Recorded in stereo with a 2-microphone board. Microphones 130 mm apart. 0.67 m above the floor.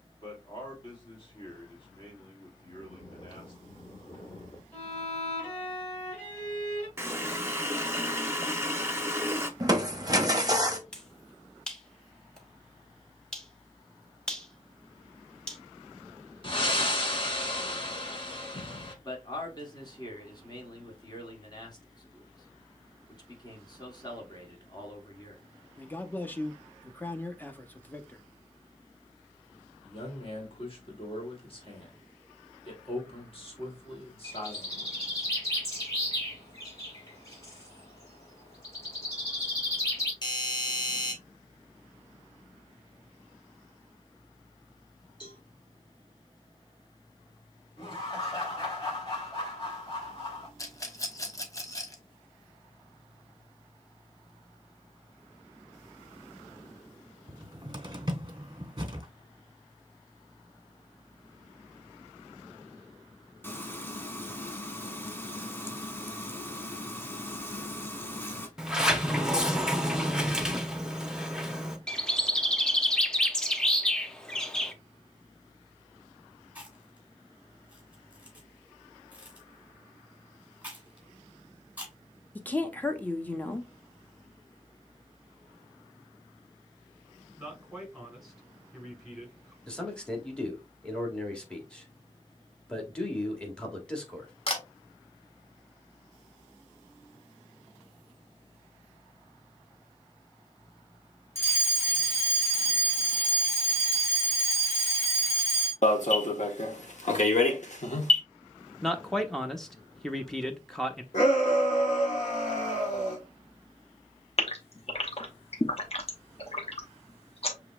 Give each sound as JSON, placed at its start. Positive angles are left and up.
{"t": 0.2, "sound": "a man speaking", "side_deg": 40, "distance_m": 1.6}
{"t": 2.7, "sound": "snoring", "side_deg": 40, "distance_m": 1.9}
{"t": 4.7, "sound": "a violin", "side_deg": 15, "distance_m": 3.5}
{"t": 7.0, "sound": "a running tap", "side_deg": -20, "distance_m": 0.7}
{"t": 9.6, "sound": "crushing", "side_deg": -30, "distance_m": 0.7}
{"t": 10.9, "sound": "a finger snap", "side_deg": 5, "distance_m": 1.3}
{"t": 16.4, "sound": "breathing", "side_deg": 40, "distance_m": 1.0}
{"t": 19.1, "sound": "a man speaking", "side_deg": 35, "distance_m": 1.6}
{"t": 25.8, "sound": "a man speaking", "side_deg": 15, "distance_m": 0.7}
{"t": 29.8, "sound": "a man speaking", "side_deg": 45, "distance_m": 1.8}
{"t": 34.2, "sound": "a bird", "side_deg": 25, "distance_m": 3.0}
{"t": 40.2, "sound": "a doorbell", "side_deg": 35, "distance_m": 1.1}
{"t": 45.2, "sound": "a cowbell", "side_deg": 35, "distance_m": 2.5}
{"t": 47.8, "sound": "laughter", "side_deg": 40, "distance_m": 3.0}
{"t": 50.6, "sound": "a rattle", "side_deg": 25, "distance_m": 0.8}
{"t": 57.3, "sound": "a cupboard door", "side_deg": -35, "distance_m": 0.9}
{"t": 63.4, "sound": "frying", "side_deg": 15, "distance_m": 0.9}
{"t": 68.6, "sound": "a sliding door", "side_deg": -5, "distance_m": 0.7}
{"t": 71.9, "sound": "a bird", "side_deg": 5, "distance_m": 0.7}
{"t": 76.5, "sound": "chewing", "side_deg": -10, "distance_m": 1.7}
{"t": 82.3, "sound": "a woman speaking", "side_deg": 15, "distance_m": 0.8}
{"t": 87.4, "sound": "a man speaking", "side_deg": -5, "distance_m": 3.0}
{"t": 89.7, "sound": "a man speaking", "side_deg": 5, "distance_m": 1.5}
{"t": 94.5, "sound": "a camera shutter", "side_deg": 45, "distance_m": 1.2}
{"t": 101.3, "sound": "a fire alarm", "side_deg": 20, "distance_m": 1.5}
{"t": 105.8, "sound": "an alarm", "side_deg": 65, "distance_m": 1.0}
{"t": 108.8, "sound": "a man speaking", "side_deg": 5, "distance_m": 0.6}
{"t": 111.1, "sound": "a shout", "side_deg": 60, "distance_m": 1.4}
{"t": 114.4, "sound": "a gasp", "side_deg": 50, "distance_m": 1.0}